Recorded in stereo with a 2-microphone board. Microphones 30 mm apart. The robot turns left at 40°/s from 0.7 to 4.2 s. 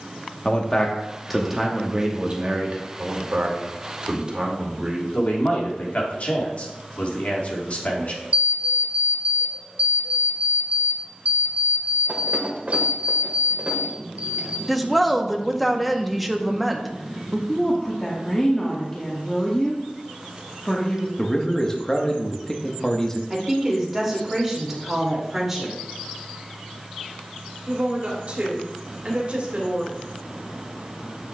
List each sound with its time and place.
0.5 s a man speaking: 25° left, 1.0 m; by 2.8 s 60° right, 1.0 m
3.0 s a man speaking: 105° right, 2.0 m; by 5.0 s 150° right, 2.0 m
5.1 s a man speaking: 50° left (ahead or behind), 1.8 m
8.3 s an alarm clock: 50° right (ahead or behind), 1.3 m
14.7 s a woman speaking: 5° right (ahead or behind), 0.8 m
17.5 s a woman speaking: 20° left (ahead or behind), 1.1 m
21.2 s a man speaking: 15° left (ahead or behind), 1.0 m
23.3 s a woman speaking: 5° right (ahead or behind), 2 m
27.7 s a woman speaking: 45° right (ahead or behind), 2 m